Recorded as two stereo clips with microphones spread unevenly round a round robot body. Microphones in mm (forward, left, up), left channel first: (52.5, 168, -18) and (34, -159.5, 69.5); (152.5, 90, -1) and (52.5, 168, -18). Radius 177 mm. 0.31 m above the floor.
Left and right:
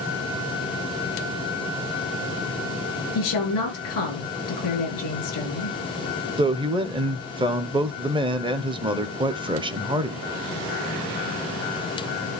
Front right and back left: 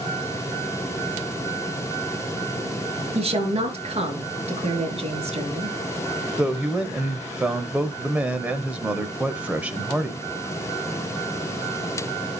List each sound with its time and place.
3.1 s a woman speaking: 110° left, 5 m
6.4 s a man speaking: 175° left, 0.8 m